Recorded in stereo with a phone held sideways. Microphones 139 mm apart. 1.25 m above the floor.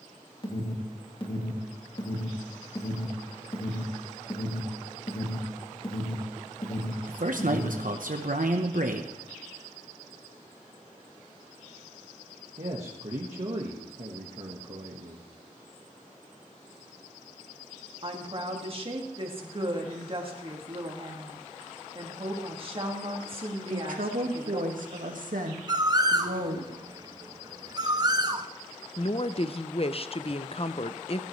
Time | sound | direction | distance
0.4 | an alarm | 40° left (ahead or behind) | 2.5 m
7.1 | a man speaking | 75° right (ahead or behind) | 1.0 m
12.6 | a man speaking | 55° right (ahead or behind) | 1.5 m
18.0 | a woman speaking | 40° right (ahead or behind) | 2 m
23.7 | a woman speaking | 80° right | 1.8 m
25.7 | a bird | 30° right (ahead or behind) | 0.7 m
29.0 | a woman speaking | 45° left (ahead or behind) | 0.6 m